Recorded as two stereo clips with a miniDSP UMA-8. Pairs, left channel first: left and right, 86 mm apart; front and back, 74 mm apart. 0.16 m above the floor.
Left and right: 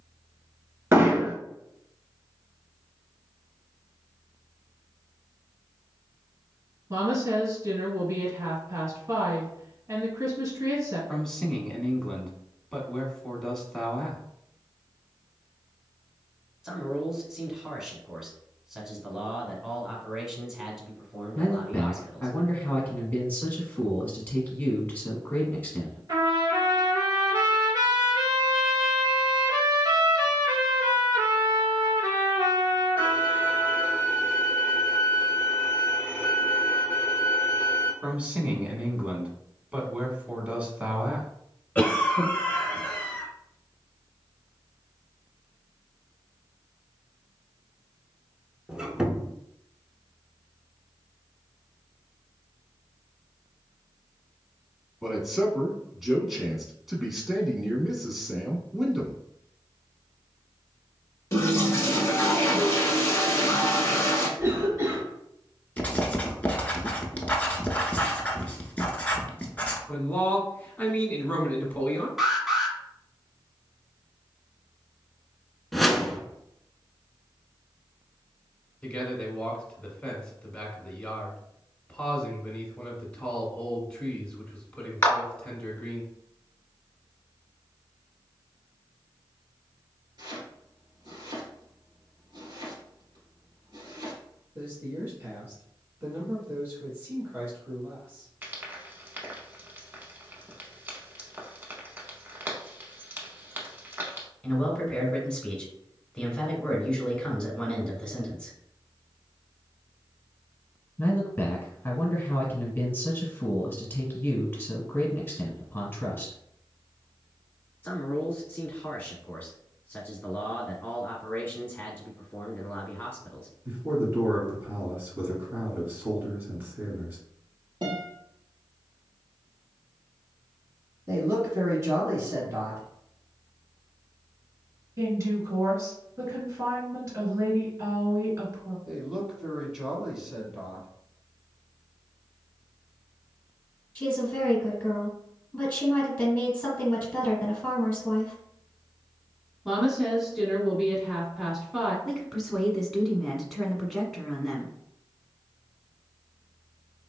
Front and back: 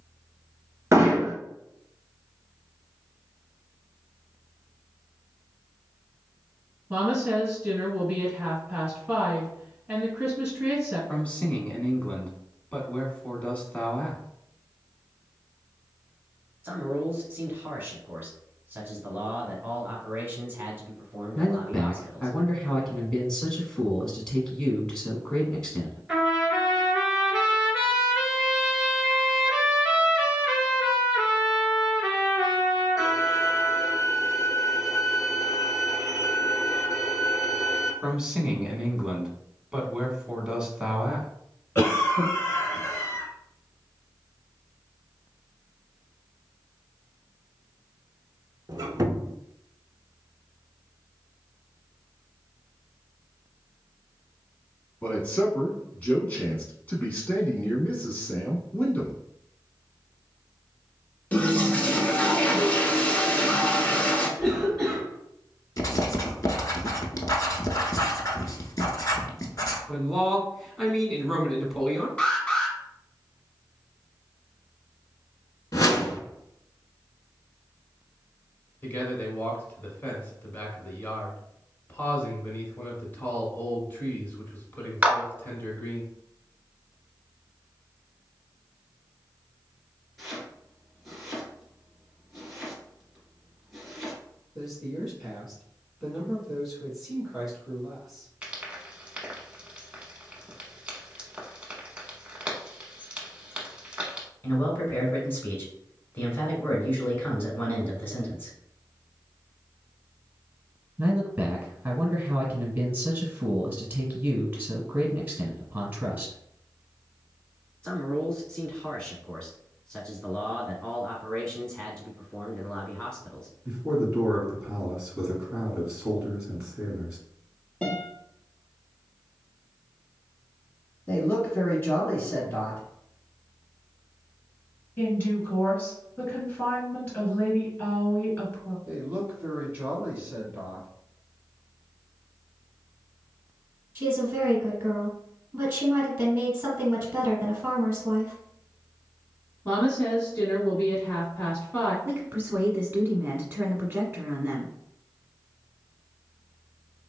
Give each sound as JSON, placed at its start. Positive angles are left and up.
{"t": 0.9, "sound": "hammering", "azimuth_deg": -140, "distance_m": 1.0}
{"t": 6.9, "sound": "a woman speaking", "azimuth_deg": -110, "distance_m": 1.7}
{"t": 11.1, "sound": "a man speaking", "azimuth_deg": 20, "distance_m": 1.0}
{"t": 16.6, "sound": "a man speaking", "azimuth_deg": -170, "distance_m": 1.1}
{"t": 21.3, "sound": "a man speaking", "azimuth_deg": 60, "distance_m": 1.1}
{"t": 26.1, "sound": "a trumpet", "azimuth_deg": -100, "distance_m": 1.3}
{"t": 33.0, "sound": "a violin", "azimuth_deg": 25, "distance_m": 0.7}
{"t": 38.0, "sound": "a man speaking", "azimuth_deg": -125, "distance_m": 1.0}
{"t": 41.8, "sound": "a cough", "azimuth_deg": 40, "distance_m": 1.7}
{"t": 48.7, "sound": "a squeak", "azimuth_deg": -165, "distance_m": 0.5}
{"t": 55.0, "sound": "a man speaking", "azimuth_deg": -5, "distance_m": 1.1}
{"t": 61.3, "sound": "a toilet flushing", "azimuth_deg": 55, "distance_m": 0.7}
{"t": 64.4, "sound": "a cough", "azimuth_deg": -80, "distance_m": 1.9}
{"t": 65.8, "sound": "writing", "azimuth_deg": 25, "distance_m": 0.7}
{"t": 69.9, "sound": "a man speaking", "azimuth_deg": 90, "distance_m": 1.0}
{"t": 72.2, "sound": "an alarm", "azimuth_deg": -15, "distance_m": 1.1}
{"t": 75.7, "sound": "a whoosh", "azimuth_deg": 5, "distance_m": 0.5}
{"t": 78.8, "sound": "a man speaking", "azimuth_deg": 25, "distance_m": 1.3}
{"t": 85.0, "sound": "a clap", "azimuth_deg": 125, "distance_m": 1.0}
{"t": 90.2, "sound": "chopping", "azimuth_deg": -90, "distance_m": 1.8}
{"t": 94.5, "sound": "a man speaking", "azimuth_deg": -100, "distance_m": 1.3}
{"t": 98.4, "sound": "frying", "azimuth_deg": -125, "distance_m": 0.9}
{"t": 104.4, "sound": "a man speaking", "azimuth_deg": 20, "distance_m": 1.4}
{"t": 111.0, "sound": "a man speaking", "azimuth_deg": 130, "distance_m": 1.3}
{"t": 117.8, "sound": "a man speaking", "azimuth_deg": 60, "distance_m": 1.4}
{"t": 123.7, "sound": "a man speaking", "azimuth_deg": -115, "distance_m": 1.7}
{"t": 127.8, "sound": "a guitar", "azimuth_deg": -70, "distance_m": 1.9}
{"t": 131.1, "sound": "a man speaking", "azimuth_deg": -55, "distance_m": 1.9}
{"t": 135.0, "sound": "a woman speaking", "azimuth_deg": -60, "distance_m": 1.9}
{"t": 138.9, "sound": "a man speaking", "azimuth_deg": -165, "distance_m": 1.2}
{"t": 143.9, "sound": "a woman speaking", "azimuth_deg": 140, "distance_m": 1.4}
{"t": 149.7, "sound": "a woman speaking", "azimuth_deg": -5, "distance_m": 1.2}
{"t": 152.1, "sound": "a woman speaking", "azimuth_deg": 175, "distance_m": 1.2}